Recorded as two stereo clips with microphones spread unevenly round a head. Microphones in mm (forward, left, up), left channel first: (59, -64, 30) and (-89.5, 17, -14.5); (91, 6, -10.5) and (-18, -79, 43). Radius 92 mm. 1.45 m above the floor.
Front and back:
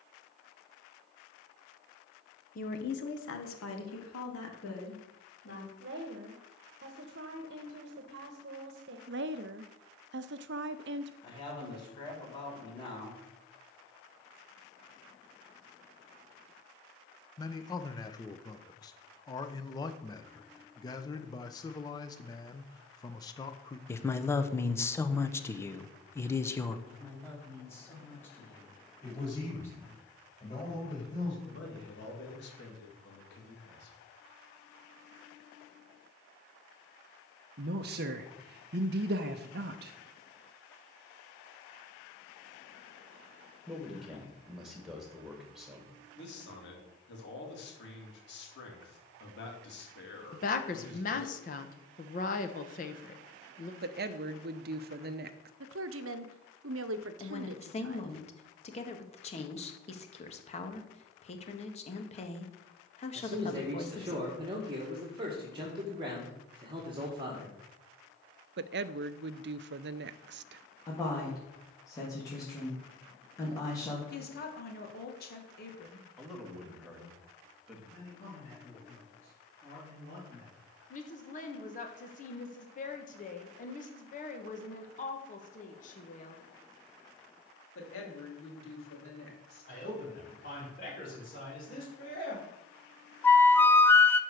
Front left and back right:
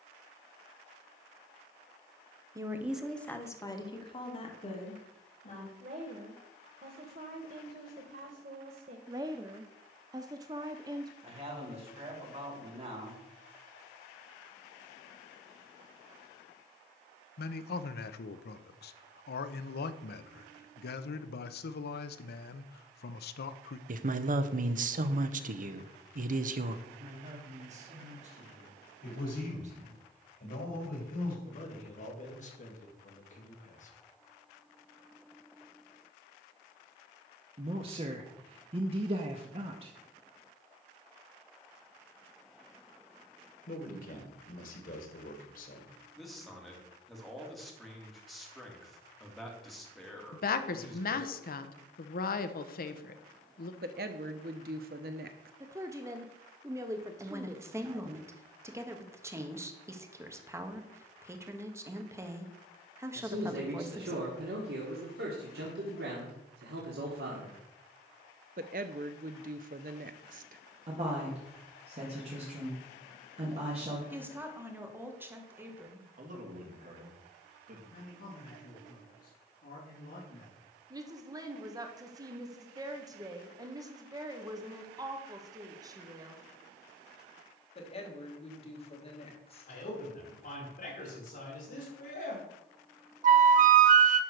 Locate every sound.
2.5 s a woman speaking: 75° right, 1.3 m; by 5.7 s 5° left, 3.5 m
5.8 s a woman speaking: straight behind, 1.2 m
9.1 s a woman speaking: 145° left, 0.6 m
11.2 s a man speaking: 95° right, 4.5 m
17.4 s a man speaking: 40° left, 0.7 m
23.9 s a man speaking: 110° right, 0.9 m
26.9 s a man speaking: 105° right, 3.5 m
29.0 s a man speaking: 25° left, 6.5 m
31.4 s a man speaking: 5° left, 2 m
37.6 s a man speaking: 175° right, 0.6 m
43.7 s a man speaking: 65° left, 1.8 m
46.2 s a man speaking: 50° right, 3 m
50.3 s a woman speaking: 15° left, 1.0 m
53.8 s a woman speaking: 175° right, 0.7 m
55.6 s a woman speaking: 145° left, 0.7 m
57.2 s a woman speaking: 75° right, 1.5 m
63.1 s a man speaking: 145° right, 1.8 m
68.6 s a woman speaking: straight behind, 0.5 m
70.9 s a woman speaking: 100° right, 2 m
74.1 s a woman speaking: 65° right, 2.0 m
76.2 s a man speaking: 120° right, 2 m
77.9 s a man speaking: 30° left, 3 m
80.9 s a woman speaking: 75° right, 1.8 m
87.8 s a woman speaking: 10° right, 3 m
89.7 s a man speaking: 20° left, 5 m
93.2 s a flute: 110° right, 0.7 m